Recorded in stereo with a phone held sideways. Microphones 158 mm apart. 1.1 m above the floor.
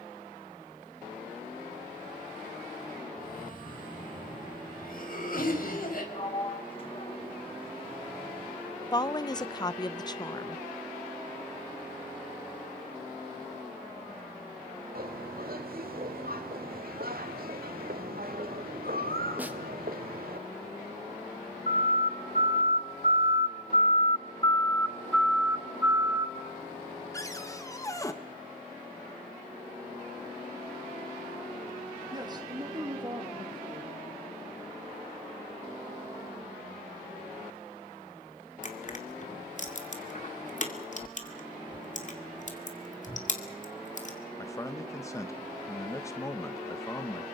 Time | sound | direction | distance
3.2 | a cough | 60° left (ahead or behind) | 6.5 m
6.1 | a sliding door | 35° left (ahead or behind) | 2 m
8.9 | a woman speaking | 25° left (ahead or behind) | 0.8 m
14.9 | a bird | 70° right (ahead or behind) | 1.5 m
19.4 | a snare drum | 10° right (ahead or behind) | 1.4 m
21.7 | a siren | 60° left (ahead or behind) | 2 m
27.1 | a cupboard door | 20° left (ahead or behind) | 1.6 m
32.1 | a man speaking | 25° right (ahead or behind) | 3.5 m
38.6 | crushing | 50° left (ahead or behind) | 2.5 m
44.4 | a man speaking | 20° left (ahead or behind) | 1.1 m